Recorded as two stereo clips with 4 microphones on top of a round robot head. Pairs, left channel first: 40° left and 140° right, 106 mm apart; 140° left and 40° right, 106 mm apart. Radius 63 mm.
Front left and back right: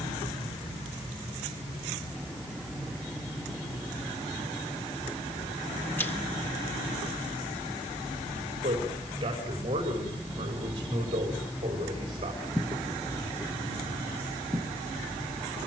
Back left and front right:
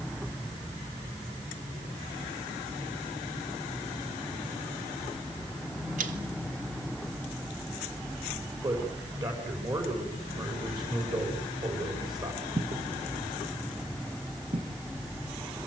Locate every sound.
6.0 s a man speaking: 35° right, 4 m
8.6 s a man speaking: 90° right, 5.5 m
12.6 s footsteps: 55° right, 2 m